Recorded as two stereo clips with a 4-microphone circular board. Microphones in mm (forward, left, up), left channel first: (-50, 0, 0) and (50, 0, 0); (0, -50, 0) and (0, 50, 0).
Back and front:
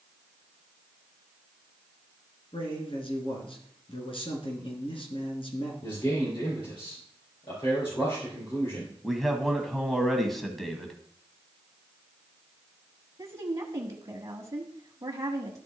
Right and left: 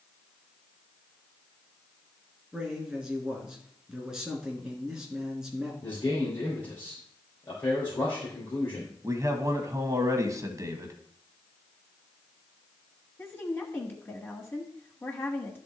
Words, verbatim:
Brave as he was, there was something in this man's madness. His gained impetus. Affairs rushed to conclusion. "We have one at home already," said David. "Visiting nothing," declared Allison. "We're having it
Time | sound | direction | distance
2.5 | a man speaking | 175° left | 2.5 m
5.8 | a man speaking | 150° right | 4 m
9.0 | a man speaking | 95° left | 1.4 m
13.2 | a woman speaking | 35° right | 1.3 m